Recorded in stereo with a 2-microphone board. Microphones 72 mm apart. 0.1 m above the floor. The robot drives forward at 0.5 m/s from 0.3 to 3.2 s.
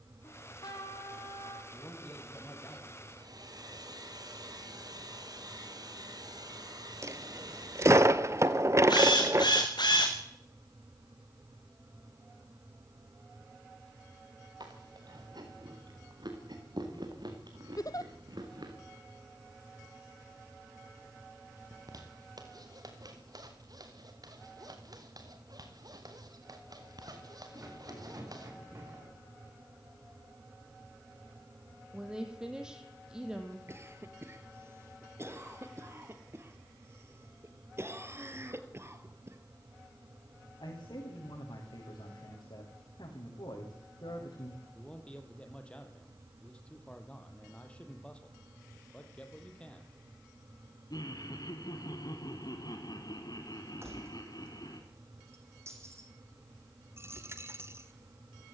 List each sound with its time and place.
0.2 s a trumpet: 70° left (ahead or behind), 5 m
1.7 s a man speaking: 35° left (ahead or behind), 7 m
3.1 s a hair dryer: 65° right (ahead or behind), 3 m
7.0 s a dropped coin: 40° right (ahead or behind), 0.9 m
8.9 s a drill: 80° left, 4 m
14.6 s chewing: 70° right (ahead or behind), 5.5 m
17.8 s a giggle: 60° left (ahead or behind), 0.9 m
21.7 s a zipper: 60° right (ahead or behind), 4.5 m
27.5 s a rattle: 40° right (ahead or behind), 9.5 m
31.9 s a woman speaking: 10° right (ahead or behind), 4 m
33.7 s a cough: 35° right (ahead or behind), 2 m
40.6 s a man speaking: 75° left (ahead or behind), 6.5 m
44.8 s a man speaking: 15° left (ahead or behind), 3.5 m
50.9 s laughter: 60° left (ahead or behind), 2.5 m
53.8 s keys jangling: 35° right (ahead or behind), 4 m
57.0 s a dropped coin: 35° right (ahead or behind), 1.9 m